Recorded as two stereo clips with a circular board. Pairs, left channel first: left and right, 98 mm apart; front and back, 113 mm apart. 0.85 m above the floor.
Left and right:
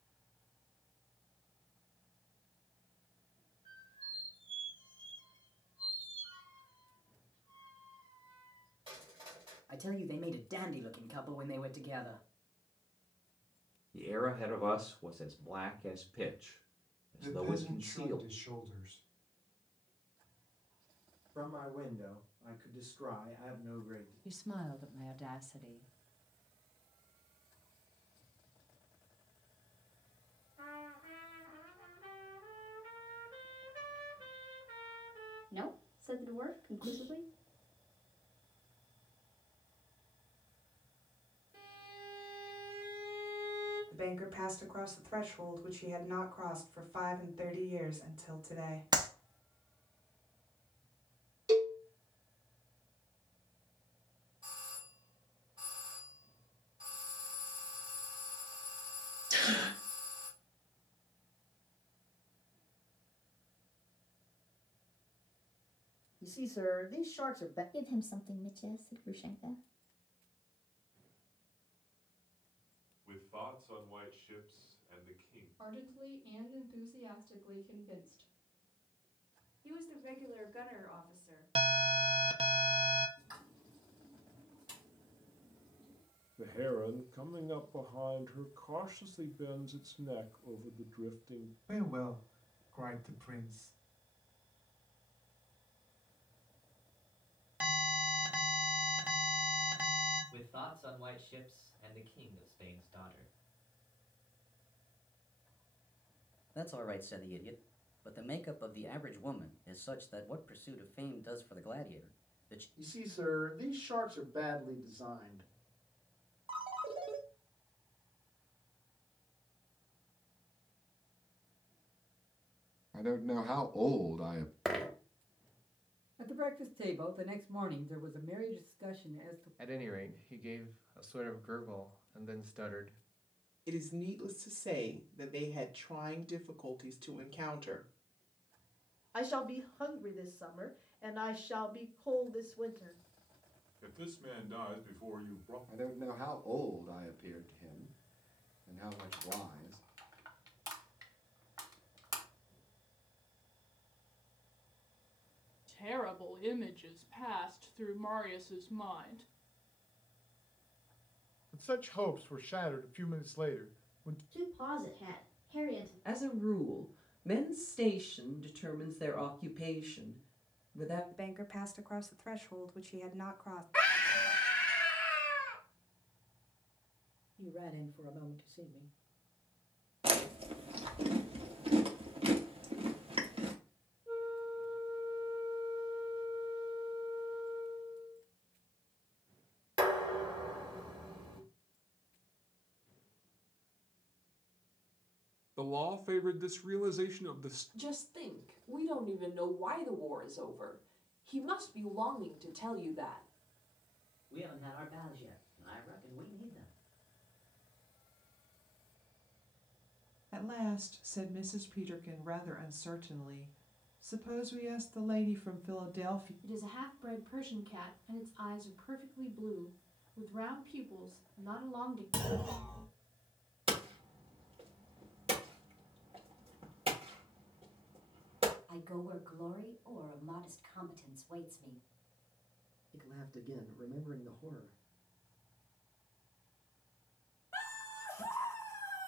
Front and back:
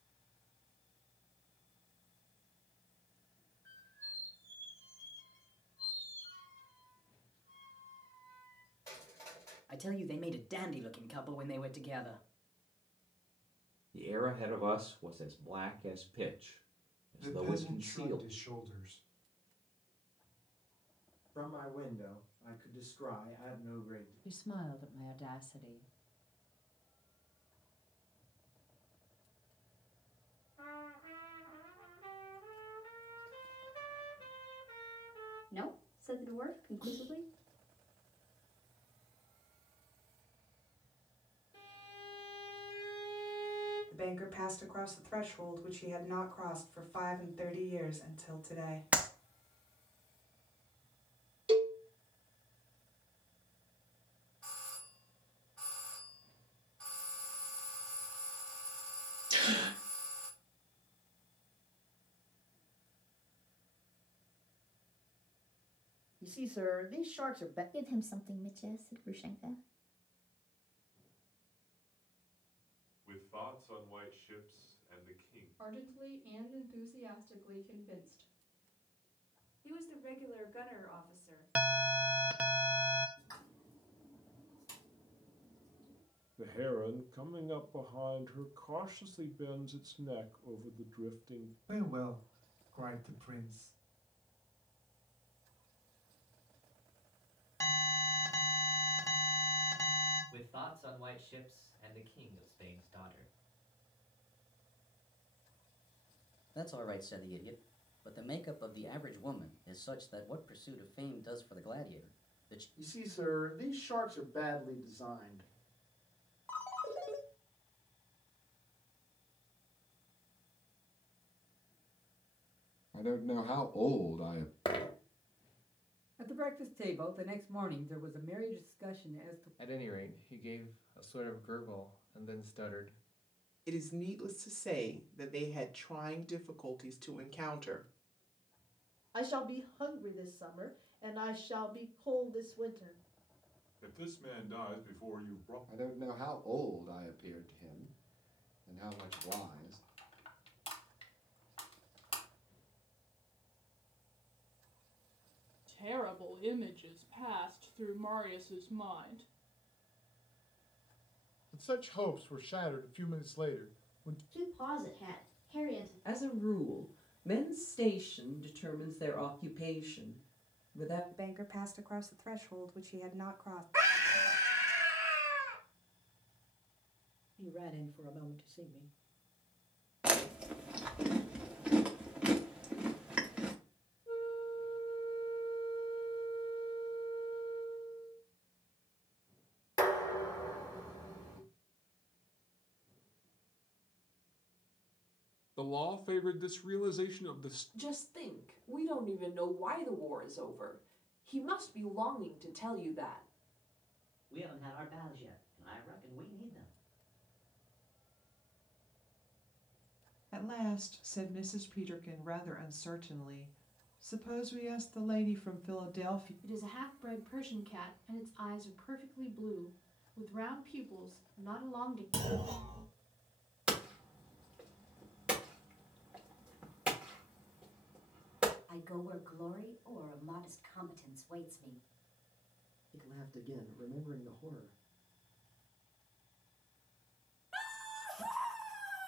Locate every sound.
3.6 s a squeak: 65° right, 3.5 m
9.7 s a man speaking: 90° right, 1.0 m
13.9 s a man speaking: 175° right, 0.7 m
17.2 s a man speaking: 90° right, 3 m
21.4 s a man speaking: 50° right, 1.3 m
24.2 s a woman speaking: straight ahead, 0.8 m
30.6 s a trumpet: 50° right, 3.5 m
35.5 s a woman speaking: 60° right, 2.5 m
36.8 s whispering: 135° left, 0.8 m
41.5 s a violin: 40° right, 2.5 m
43.9 s a woman speaking: 80° right, 3 m
48.9 s a clap: 105° right, 0.8 m
51.5 s a cowbell: 140° right, 1.1 m
54.4 s a doorbell: 80° right, 3 m
59.3 s a gasp: 135° right, 1.5 m
66.2 s a man speaking: 105° left, 0.8 m
67.7 s a woman speaking: 95° left, 0.8 m
73.0 s a man speaking: 65° right, 3.5 m
75.6 s a woman speaking: 110° right, 2 m
79.6 s a woman speaking: 65° right, 2.5 m
81.5 s an alarm: 105° right, 0.5 m
83.2 s a pop: 55° right, 1.7 m
86.4 s a man speaking: 130° right, 0.6 m
91.7 s a man speaking: 150° right, 1.7 m
97.6 s an alarm: 30° right, 1.2 m
100.3 s a man speaking: 110° right, 2 m
106.5 s a man speaking: 30° left, 0.7 m
112.8 s a man speaking: 65° right, 2 m
116.5 s a ringtone: 75° right, 0.7 m
122.9 s a man speaking: 5° right, 0.8 m
124.7 s a dropped coin: 5° right, 0.7 m
126.2 s a man speaking: 110° right, 1.2 m
129.6 s a man speaking: 15° right, 0.7 m
133.7 s a woman speaking: 85° right, 1.3 m
139.1 s a woman speaking: 160° right, 1.1 m
143.8 s a man speaking: 55° right, 1.4 m
145.7 s a man speaking: 145° right, 1.0 m
148.9 s crushing: 35° right, 1.0 m
155.7 s a woman speaking: 175° left, 1.0 m
161.5 s a man speaking: 20° left, 0.5 m
164.3 s a woman speaking: 85° right, 3 m
166.1 s a woman speaking: 10° right, 0.9 m
171.1 s a woman speaking: 175° left, 0.6 m
173.7 s a scream: 150° left, 1.1 m
177.4 s a man speaking: 100° right, 1.4 m
180.0 s chewing: 100° right, 0.7 m
184.1 s a flute: 15° right, 0.7 m
189.8 s dishes clattering: 55° right, 1.4 m
195.6 s a man speaking: 35° right, 0.6 m
197.7 s a woman speaking: 70° right, 1.7 m
204.3 s a man speaking: 95° right, 2 m
210.3 s a woman speaking: 65° right, 0.8 m
216.4 s a woman speaking: 80° right, 1.4 m
222.1 s a clunk: 160° right, 1.7 m
223.7 s hammering: 100° right, 1.2 m
228.7 s a woman speaking: 65° right, 3.5 m
232.9 s a man speaking: 125° right, 1.2 m
237.5 s laughter: 90° left, 0.9 m